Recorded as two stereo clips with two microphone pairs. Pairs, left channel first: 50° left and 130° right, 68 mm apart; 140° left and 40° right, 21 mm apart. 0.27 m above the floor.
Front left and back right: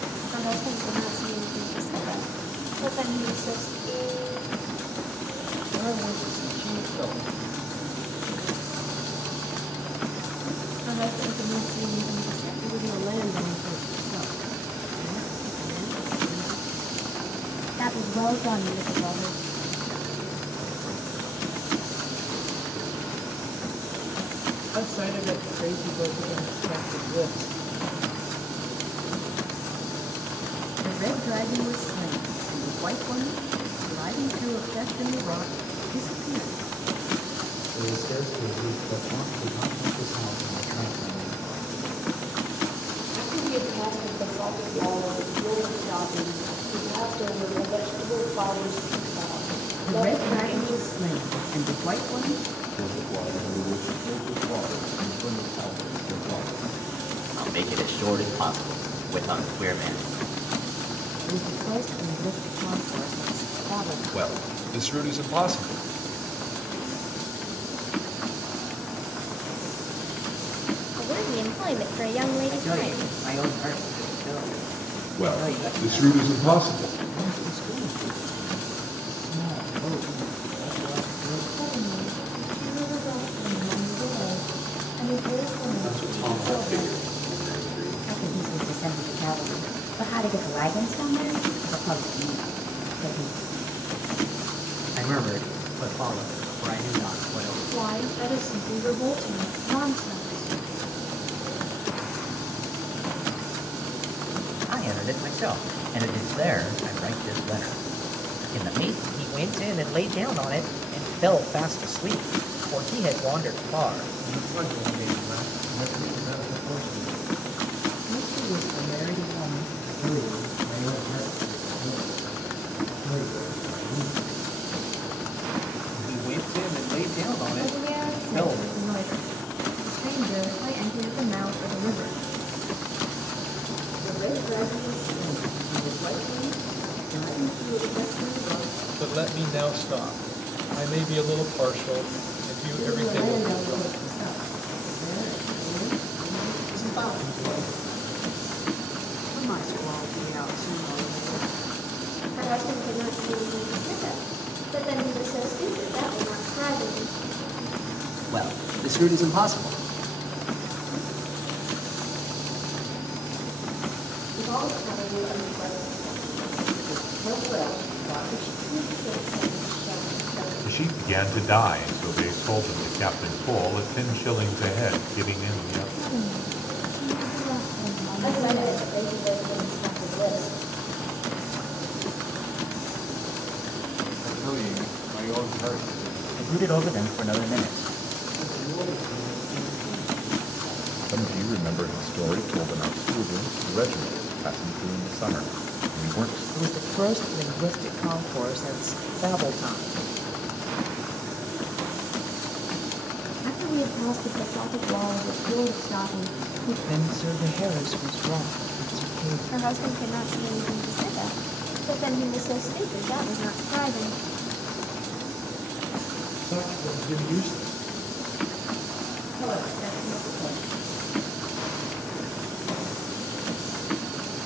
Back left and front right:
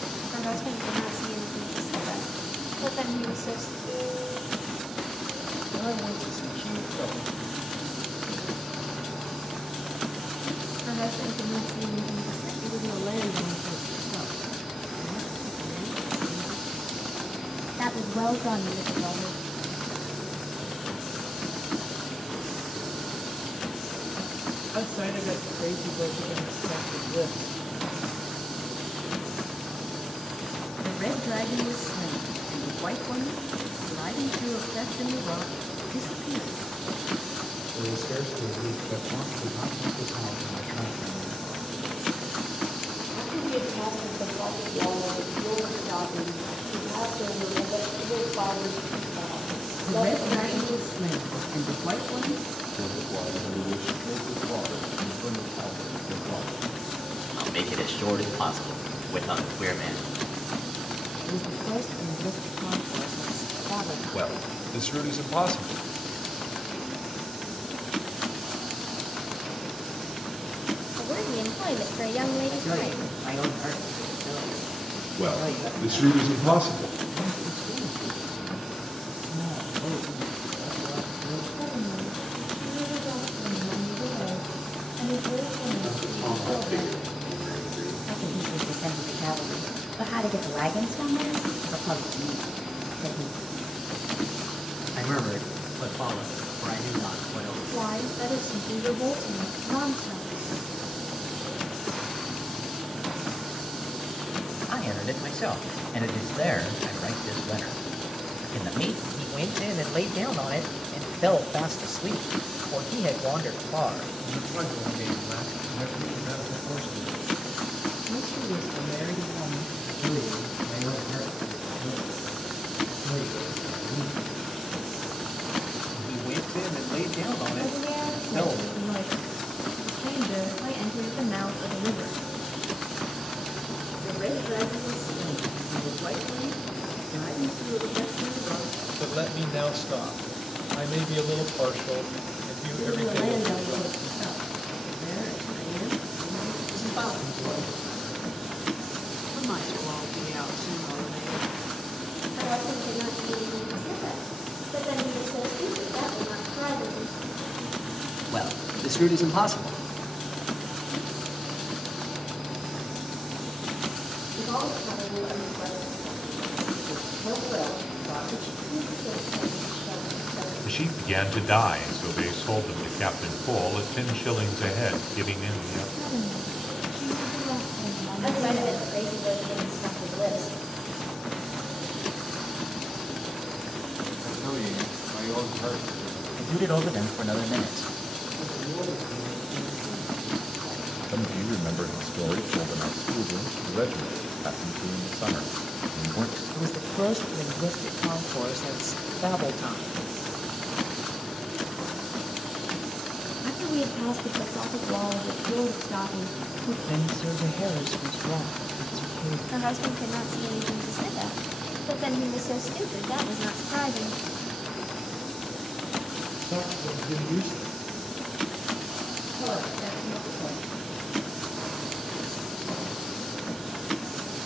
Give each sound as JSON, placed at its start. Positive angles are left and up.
{"t": 0.3, "sound": "a woman speaking", "azimuth_deg": -120, "distance_m": 2.0}
{"t": 3.9, "sound": "a piano", "azimuth_deg": -40, "distance_m": 5.0}
{"t": 5.7, "sound": "a man speaking", "azimuth_deg": -135, "distance_m": 1.8}
{"t": 10.8, "sound": "a woman speaking", "azimuth_deg": -90, "distance_m": 4.0}
{"t": 12.6, "sound": "a woman speaking", "azimuth_deg": -105, "distance_m": 2.0}
{"t": 17.8, "sound": "a woman speaking", "azimuth_deg": 20, "distance_m": 2.0}
{"t": 24.7, "sound": "a woman speaking", "azimuth_deg": -65, "distance_m": 3.5}
{"t": 30.8, "sound": "a woman speaking", "azimuth_deg": -120, "distance_m": 2.0}
{"t": 37.7, "sound": "a man speaking", "azimuth_deg": 35, "distance_m": 6.5}
{"t": 43.1, "sound": "a woman speaking", "azimuth_deg": -65, "distance_m": 8.0}
{"t": 49.8, "sound": "a woman speaking", "azimuth_deg": -30, "distance_m": 2.0}
{"t": 52.8, "sound": "a man speaking", "azimuth_deg": 10, "distance_m": 7.0}
{"t": 57.4, "sound": "a man speaking", "azimuth_deg": -120, "distance_m": 2.5}
{"t": 61.3, "sound": "a woman speaking", "azimuth_deg": -105, "distance_m": 2.0}
{"t": 64.1, "sound": "a man speaking", "azimuth_deg": 155, "distance_m": 1.2}
{"t": 71.0, "sound": "a woman speaking", "azimuth_deg": 145, "distance_m": 1.0}
{"t": 72.5, "sound": "a man speaking", "azimuth_deg": -40, "distance_m": 5.5}
{"t": 75.2, "sound": "a man speaking", "azimuth_deg": -10, "distance_m": 3.5}
{"t": 77.1, "sound": "a man speaking", "azimuth_deg": -40, "distance_m": 5.0}
{"t": 81.6, "sound": "a woman speaking", "azimuth_deg": -5, "distance_m": 4.5}
{"t": 85.8, "sound": "a man speaking", "azimuth_deg": -60, "distance_m": 8.5}
{"t": 88.1, "sound": "a woman speaking", "azimuth_deg": 5, "distance_m": 4.0}
{"t": 95.0, "sound": "a man speaking", "azimuth_deg": -80, "distance_m": 3.0}
{"t": 97.7, "sound": "a woman speaking", "azimuth_deg": -25, "distance_m": 3.5}
{"t": 104.7, "sound": "a man speaking", "azimuth_deg": -170, "distance_m": 1.8}
{"t": 109.0, "sound": "a man speaking", "azimuth_deg": -75, "distance_m": 1.0}
{"t": 114.2, "sound": "a man speaking", "azimuth_deg": -120, "distance_m": 3.5}
{"t": 118.1, "sound": "a woman speaking", "azimuth_deg": 5, "distance_m": 3.5}
{"t": 119.8, "sound": "a man speaking", "azimuth_deg": 55, "distance_m": 4.0}
{"t": 125.9, "sound": "a man speaking", "azimuth_deg": 80, "distance_m": 1.2}
{"t": 127.6, "sound": "a woman speaking", "azimuth_deg": -90, "distance_m": 4.0}
{"t": 134.0, "sound": "a woman speaking", "azimuth_deg": 45, "distance_m": 10.0}
{"t": 139.0, "sound": "a man speaking", "azimuth_deg": -95, "distance_m": 1.0}
{"t": 142.8, "sound": "a woman speaking", "azimuth_deg": 50, "distance_m": 5.0}
{"t": 146.7, "sound": "a man speaking", "azimuth_deg": 40, "distance_m": 9.0}
{"t": 149.3, "sound": "a woman speaking", "azimuth_deg": 55, "distance_m": 2.0}
{"t": 152.4, "sound": "a woman speaking", "azimuth_deg": -50, "distance_m": 10.0}
{"t": 158.3, "sound": "a man speaking", "azimuth_deg": -145, "distance_m": 1.7}
{"t": 164.4, "sound": "a woman speaking", "azimuth_deg": -25, "distance_m": 8.5}
{"t": 170.6, "sound": "a man speaking", "azimuth_deg": 75, "distance_m": 1.4}
{"t": 176.0, "sound": "a woman speaking", "azimuth_deg": 15, "distance_m": 5.0}
{"t": 178.2, "sound": "a woman speaking", "azimuth_deg": 35, "distance_m": 8.5}
{"t": 184.2, "sound": "a man speaking", "azimuth_deg": -20, "distance_m": 6.0}
{"t": 186.4, "sound": "a man speaking", "azimuth_deg": 20, "distance_m": 1.2}
{"t": 188.4, "sound": "a man speaking", "azimuth_deg": 30, "distance_m": 5.5}
{"t": 191.1, "sound": "a man speaking", "azimuth_deg": -70, "distance_m": 1.0}
{"t": 196.5, "sound": "a woman speaking", "azimuth_deg": -110, "distance_m": 1.1}
{"t": 203.4, "sound": "a woman speaking", "azimuth_deg": 30, "distance_m": 2.5}
{"t": 206.9, "sound": "a woman speaking", "azimuth_deg": 170, "distance_m": 0.9}
{"t": 209.5, "sound": "a woman speaking", "azimuth_deg": 35, "distance_m": 1.5}
{"t": 216.4, "sound": "a man speaking", "azimuth_deg": -20, "distance_m": 5.0}
{"t": 219.4, "sound": "a woman speaking", "azimuth_deg": -25, "distance_m": 4.5}